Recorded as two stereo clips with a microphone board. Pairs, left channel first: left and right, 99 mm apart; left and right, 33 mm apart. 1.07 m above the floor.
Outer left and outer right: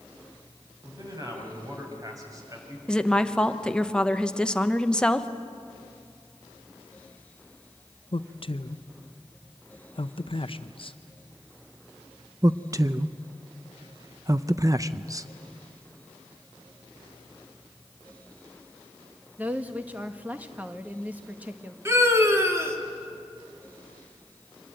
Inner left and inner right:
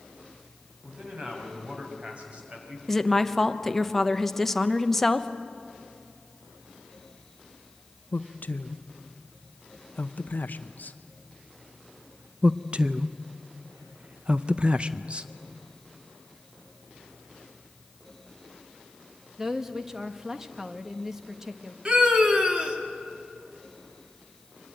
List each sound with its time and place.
0.8 s a man speaking: 35° right (ahead or behind), 6 m; by 2.8 s 30° right (ahead or behind), 5 m
2.9 s a woman speaking: 10° left (ahead or behind), 1.0 m
8.1 s a man speaking: 55° left (ahead or behind), 0.9 m
12.4 s a man speaking: 35° right (ahead or behind), 0.5 m
19.4 s a woman speaking: 15° right (ahead or behind), 1.2 m
21.9 s a scream: 25° right (ahead or behind), 3 m